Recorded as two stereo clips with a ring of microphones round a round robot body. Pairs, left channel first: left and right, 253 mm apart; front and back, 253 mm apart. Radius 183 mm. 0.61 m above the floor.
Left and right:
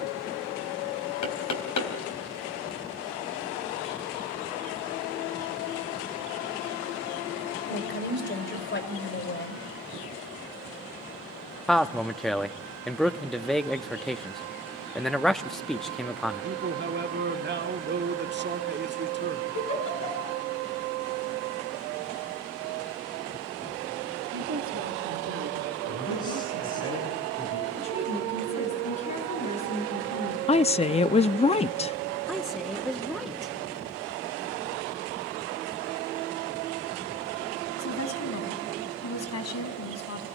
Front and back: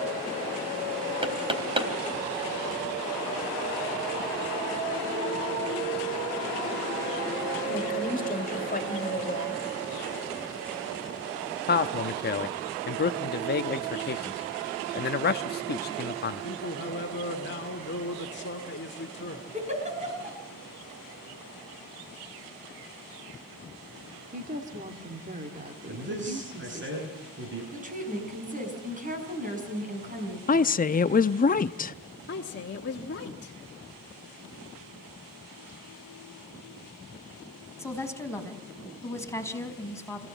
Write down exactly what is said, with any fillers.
Paused momentarily, and broke into vague exhortations, and then a rush of speech came upon him. People, however, now know that Sorka is returned. I say it was right. I say it was right. Sylvester Lovell, who was cashier in his father.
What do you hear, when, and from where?
1.2 s knocking: 110° left, 3.5 m
7.7 s a woman speaking: 55° left, 3.5 m
11.7 s a man speaking: straight ahead, 0.8 m
16.4 s a man speaking: 50° right, 1.6 m
19.5 s a giggle: 120° left, 5.5 m
24.3 s a woman speaking: 120° right, 1.9 m
25.9 s a man speaking: 140° left, 9 m
27.7 s a woman speaking: 125° left, 7 m
30.5 s a woman speaking: 35° left, 0.6 m
32.3 s a woman speaking: 5° left, 1.5 m
37.8 s a woman speaking: 80° left, 4.5 m